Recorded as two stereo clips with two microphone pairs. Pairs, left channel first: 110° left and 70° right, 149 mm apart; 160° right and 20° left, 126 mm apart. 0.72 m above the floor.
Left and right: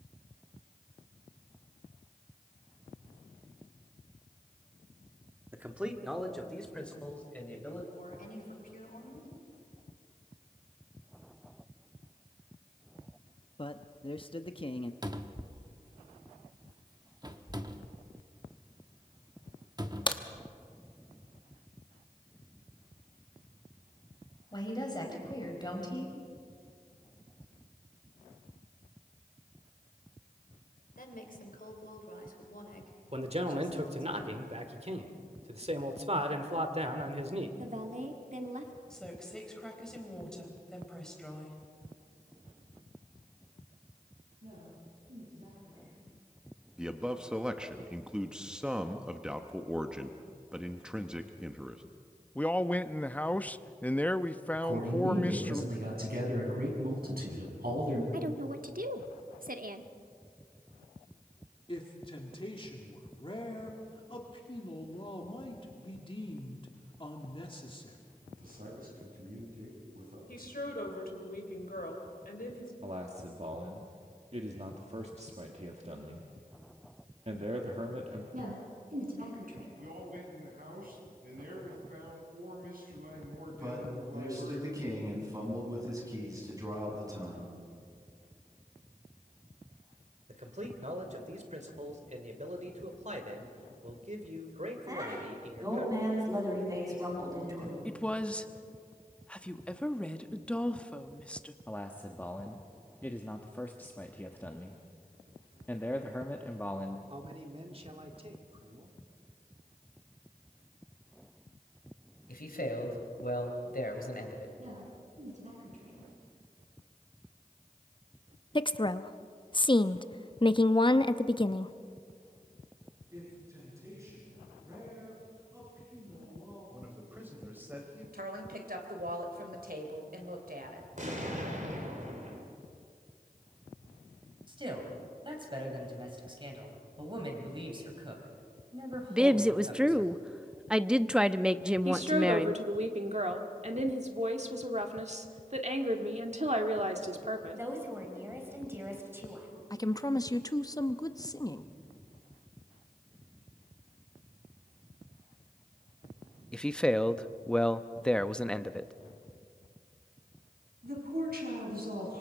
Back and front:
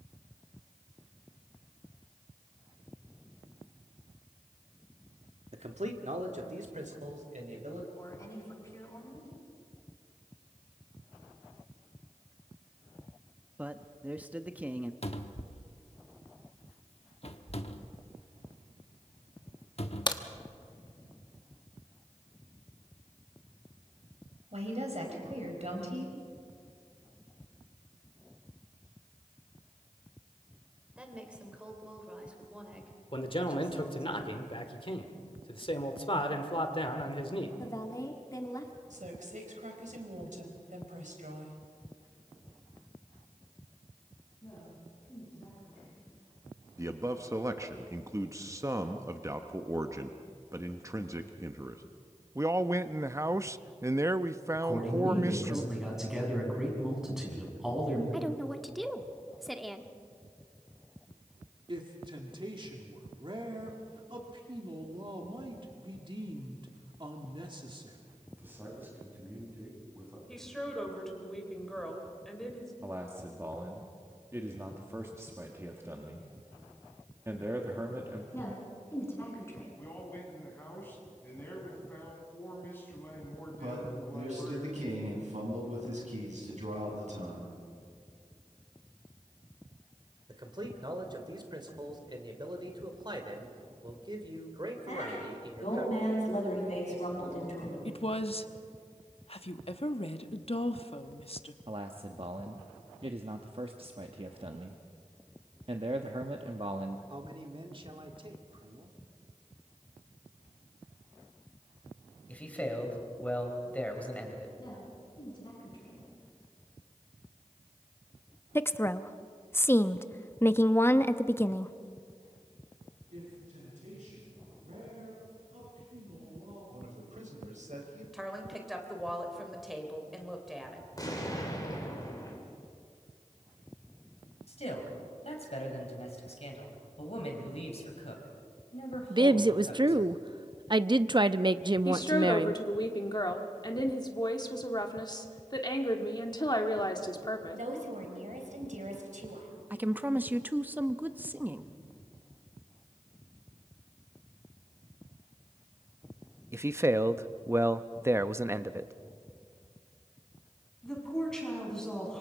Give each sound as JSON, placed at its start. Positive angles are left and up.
{"t": 5.5, "sound": "a man speaking", "azimuth_deg": 5, "distance_m": 1.4}
{"t": 8.0, "sound": "a woman speaking", "azimuth_deg": 135, "distance_m": 8.0}
{"t": 13.6, "sound": "a man speaking", "azimuth_deg": 90, "distance_m": 0.7}
{"t": 15.0, "sound": "a cupboard door", "azimuth_deg": -130, "distance_m": 1.1}
{"t": 20.1, "sound": "a crack", "azimuth_deg": 160, "distance_m": 1.1}
{"t": 24.5, "sound": "a woman speaking", "azimuth_deg": 50, "distance_m": 4.5}
{"t": 31.0, "sound": "a woman speaking", "azimuth_deg": 100, "distance_m": 3.5}
{"t": 33.1, "sound": "a man speaking", "azimuth_deg": -115, "distance_m": 1.9}
{"t": 37.6, "sound": "a woman speaking", "azimuth_deg": -100, "distance_m": 1.6}
{"t": 38.9, "sound": "a woman speaking", "azimuth_deg": 25, "distance_m": 4.0}
{"t": 44.4, "sound": "a woman speaking", "azimuth_deg": -95, "distance_m": 9.0}
{"t": 46.8, "sound": "a man speaking", "azimuth_deg": 10, "distance_m": 0.9}
{"t": 52.4, "sound": "a man speaking", "azimuth_deg": 45, "distance_m": 0.5}
{"t": 54.6, "sound": "a man speaking", "azimuth_deg": -65, "distance_m": 6.0}
{"t": 58.1, "sound": "a woman speaking", "azimuth_deg": -70, "distance_m": 1.3}
{"t": 61.7, "sound": "a man speaking", "azimuth_deg": 65, "distance_m": 1.8}
{"t": 68.3, "sound": "a man speaking", "azimuth_deg": -55, "distance_m": 6.5}
{"t": 70.3, "sound": "a woman speaking", "azimuth_deg": 115, "distance_m": 3.5}
{"t": 72.8, "sound": "a man speaking", "azimuth_deg": -45, "distance_m": 1.5}
{"t": 78.3, "sound": "a woman speaking", "azimuth_deg": -90, "distance_m": 6.5}
{"t": 79.8, "sound": "a man speaking", "azimuth_deg": -85, "distance_m": 6.0}
{"t": 83.6, "sound": "a man speaking", "azimuth_deg": 0, "distance_m": 7.0}
{"t": 90.3, "sound": "a man speaking", "azimuth_deg": -35, "distance_m": 2.5}
{"t": 94.9, "sound": "a woman speaking", "azimuth_deg": -135, "distance_m": 7.0}
{"t": 97.8, "sound": "a woman speaking", "azimuth_deg": -170, "distance_m": 1.0}
{"t": 101.7, "sound": "a man speaking", "azimuth_deg": 40, "distance_m": 1.0}
{"t": 107.1, "sound": "a man speaking", "azimuth_deg": -25, "distance_m": 2.0}
{"t": 112.3, "sound": "a man speaking", "azimuth_deg": 120, "distance_m": 3.0}
{"t": 114.6, "sound": "a woman speaking", "azimuth_deg": -105, "distance_m": 8.0}
{"t": 118.5, "sound": "a woman speaking", "azimuth_deg": 140, "distance_m": 0.7}
{"t": 123.1, "sound": "a man speaking", "azimuth_deg": 0, "distance_m": 8.5}
{"t": 126.7, "sound": "a man speaking", "azimuth_deg": 10, "distance_m": 4.5}
{"t": 128.1, "sound": "a woman speaking", "azimuth_deg": -70, "distance_m": 3.0}
{"t": 131.0, "sound": "an explosion", "azimuth_deg": -100, "distance_m": 3.0}
{"t": 134.5, "sound": "a man speaking", "azimuth_deg": -125, "distance_m": 4.0}
{"t": 139.1, "sound": "a woman speaking", "azimuth_deg": 10, "distance_m": 0.5}
{"t": 141.8, "sound": "a woman speaking", "azimuth_deg": -105, "distance_m": 1.7}
{"t": 147.5, "sound": "a woman speaking", "azimuth_deg": 5, "distance_m": 3.5}
{"t": 149.7, "sound": "a woman speaking", "azimuth_deg": 80, "distance_m": 0.7}
{"t": 156.5, "sound": "a man speaking", "azimuth_deg": 35, "distance_m": 0.6}
{"t": 160.8, "sound": "a woman speaking", "azimuth_deg": -75, "distance_m": 5.5}